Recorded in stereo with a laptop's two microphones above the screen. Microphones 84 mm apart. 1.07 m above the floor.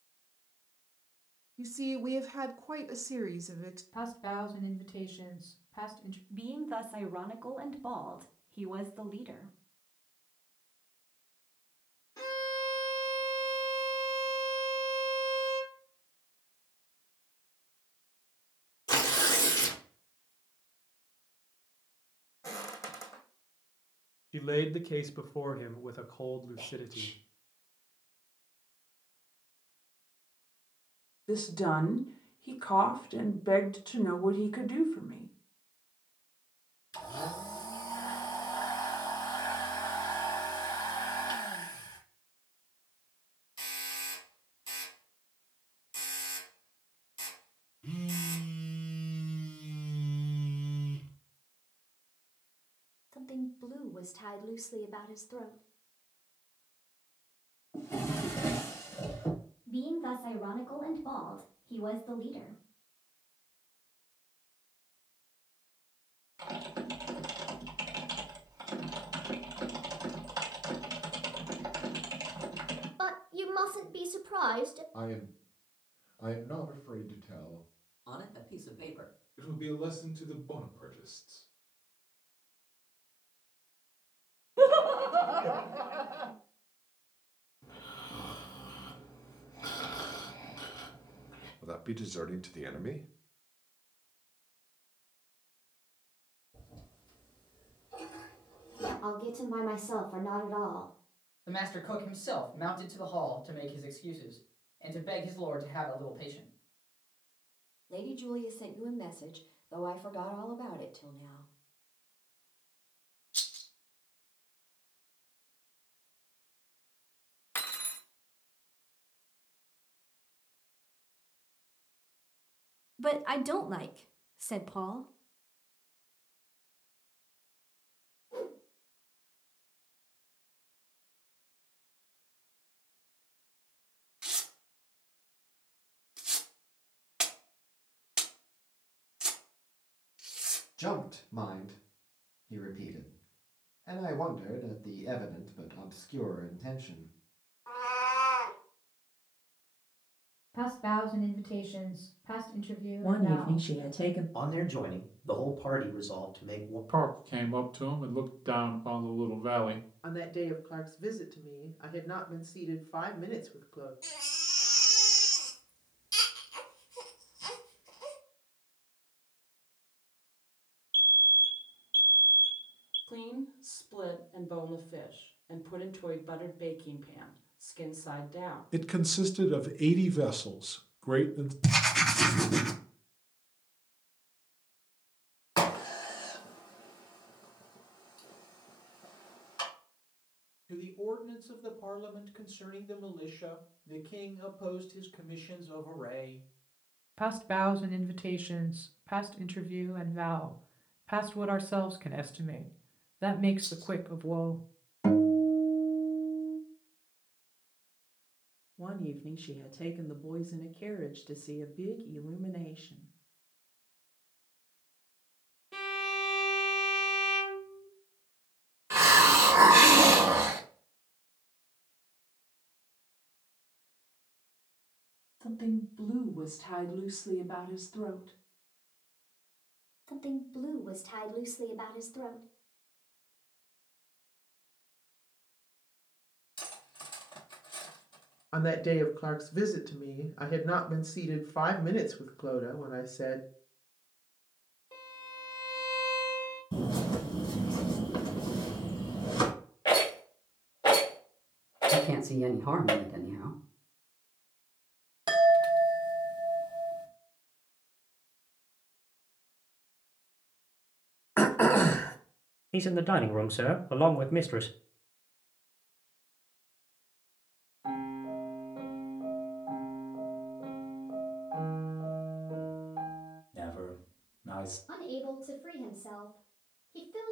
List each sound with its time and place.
1.6 s a woman speaking: 40° right (ahead or behind), 0.6 m
3.9 s a woman speaking: 50° left (ahead or behind), 1.7 m
6.3 s a woman speaking: 20° right (ahead or behind), 0.8 m
12.2 s a violin: 45° left (ahead or behind), 0.8 m
18.9 s tearing paper: 50° left (ahead or behind), 1.4 m
22.4 s footsteps: 45° left (ahead or behind), 1.8 m
24.3 s a man speaking: 45° left (ahead or behind), 0.6 m
26.6 s whispering: 70° left (ahead or behind), 2 m
31.3 s a woman speaking: 60° left (ahead or behind), 1.1 m
36.9 s a blender: 55° left (ahead or behind), 2.5 m
43.6 s a doorbell: 75° left (ahead or behind), 3 m
47.8 s a phone buzzing: 15° left (ahead or behind), 0.6 m
53.1 s a woman speaking: 40° left (ahead or behind), 1.1 m
57.7 s a drawer: 40° left (ahead or behind), 1.1 m
59.7 s a woman speaking: 75° left (ahead or behind), 2.5 m
66.4 s typing on a keyboard: 50° right (ahead or behind), 0.7 m
73.0 s a woman speaking: 65° right (ahead or behind), 0.8 m
74.9 s a man speaking: 40° left (ahead or behind), 0.9 m
78.1 s a man speaking: 75° left (ahead or behind), 2.5 m
79.4 s a man speaking: 80° left, 2.5 m
84.6 s laughter: 35° right (ahead or behind), 0.7 m
87.6 s snoring: 50° left (ahead or behind), 1.8 m
91.6 s a man speaking: centre (ahead or behind), 1.0 m
96.5 s a toilet flushing: 75° left (ahead or behind), 1.8 m
99.0 s a woman speaking: 45° left (ahead or behind), 0.9 m
101.5 s a man speaking: 65° left (ahead or behind), 2.5 m
107.9 s a woman speaking: 60° left (ahead or behind), 1.5 m
113.3 s a rattle: 20° left (ahead or behind), 0.6 m
117.5 s cutlery clinking: 25° left (ahead or behind), 0.6 m
123.0 s a woman speaking: centre (ahead or behind), 0.6 m
128.3 s a whoosh: 85° left, 2.5 m
134.2 s tearing paper: 10° right (ahead or behind), 0.7 m
140.8 s a man speaking: 45° left (ahead or behind), 1.6 m
147.7 s a cat meowing: 45° left (ahead or behind), 1.2 m
150.5 s a woman speaking: 60° left (ahead or behind), 1.3 m
153.0 s a woman speaking: 70° left (ahead or behind), 0.7 m
154.3 s a man speaking: 70° left (ahead or behind), 2.5 m
156.9 s a man speaking: 65° right (ahead or behind), 0.9 m
160.0 s a woman speaking: 55° left (ahead or behind), 1.0 m
164.0 s a baby crying: 50° left (ahead or behind), 1.1 m
170.9 s a fire alarm: 40° right (ahead or behind), 1.4 m
173.1 s a woman speaking: 65° left (ahead or behind), 3 m
178.7 s a man speaking: centre (ahead or behind), 0.5 m
181.6 s writing: 5° left (ahead or behind), 0.6 m
185.6 s a crack: 70° left (ahead or behind), 2 m
190.7 s a man speaking: 65° left (ahead or behind), 1.6 m
197.2 s a woman speaking: 20° right (ahead or behind), 0.5 m
203.6 s a rattle: 75° left (ahead or behind), 3 m
205.0 s a guitar: 35° left (ahead or behind), 1.4 m
208.8 s a woman speaking: 20° left (ahead or behind), 0.5 m
215.7 s a violin: centre (ahead or behind), 0.8 m
218.9 s a hiss: 35° right (ahead or behind), 1.0 m
225.4 s a woman speaking: 70° left (ahead or behind), 1.8 m
230.1 s a woman speaking: 75° left (ahead or behind), 2.5 m
236.6 s cutlery clinking: 75° left (ahead or behind), 1.4 m
238.5 s a woman speaking: 45° left (ahead or behind), 0.8 m
244.9 s a violin: 70° left (ahead or behind), 1.7 m
246.7 s a bird: 75° left (ahead or behind), 3 m
249.8 s a rattle: 65° left (ahead or behind), 1.7 m
251.9 s a man speaking: 35° right (ahead or behind), 1.3 m
255.3 s a chime: 65° right (ahead or behind), 0.7 m
261.4 s throat clearing: 25° left (ahead or behind), 0.6 m
262.7 s a man speaking: 30° left (ahead or behind), 0.6 m
267.8 s a piano: 70° right (ahead or behind), 0.6 m
273.5 s a man speaking: 85° left, 2 m
274.9 s a woman speaking: 55° left (ahead or behind), 1.7 m